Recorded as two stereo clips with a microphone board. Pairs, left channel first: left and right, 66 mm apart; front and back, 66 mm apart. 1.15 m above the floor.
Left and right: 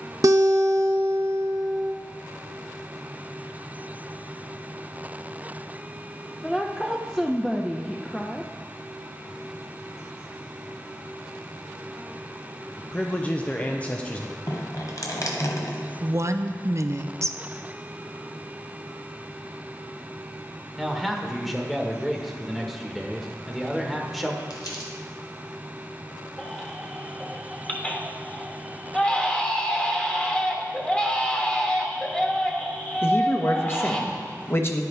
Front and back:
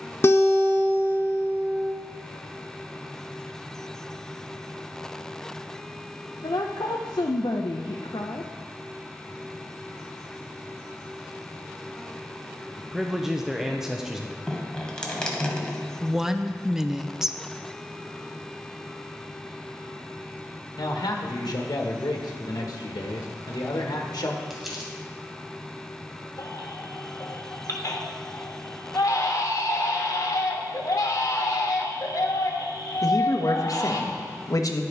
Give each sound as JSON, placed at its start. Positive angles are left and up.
{"t": 0.2, "sound": "a guitar", "azimuth_deg": -55, "distance_m": 0.7}
{"t": 6.4, "sound": "a woman speaking", "azimuth_deg": 5, "distance_m": 0.6}
{"t": 12.8, "sound": "a man speaking", "azimuth_deg": 110, "distance_m": 0.7}
{"t": 14.5, "sound": "dripping", "azimuth_deg": 75, "distance_m": 1.5}
{"t": 16.0, "sound": "a woman speaking", "azimuth_deg": -95, "distance_m": 0.6}
{"t": 20.8, "sound": "a man speaking", "azimuth_deg": 0, "distance_m": 1.3}
{"t": 24.5, "sound": "crumpling", "azimuth_deg": 95, "distance_m": 2.0}
{"t": 26.4, "sound": "a baby crying", "azimuth_deg": 20, "distance_m": 1.2}
{"t": 33.0, "sound": "a man speaking", "azimuth_deg": 35, "distance_m": 1.0}